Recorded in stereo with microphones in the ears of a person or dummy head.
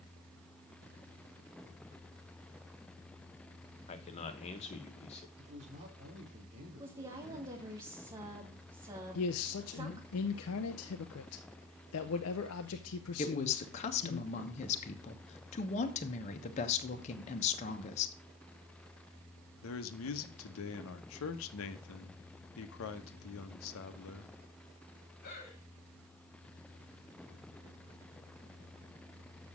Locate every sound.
3.9 s a man speaking: 30° left (ahead or behind), 1.2 m
5.4 s a man speaking: 45° right (ahead or behind), 3 m
6.8 s a woman speaking: 30° right (ahead or behind), 2.5 m
9.2 s a man speaking: 75° left (ahead or behind), 0.7 m
13.2 s a woman speaking: 35° left (ahead or behind), 1.1 m
19.6 s a man speaking: 80° left, 1.1 m
25.2 s a man speaking: 40° left (ahead or behind), 4.5 m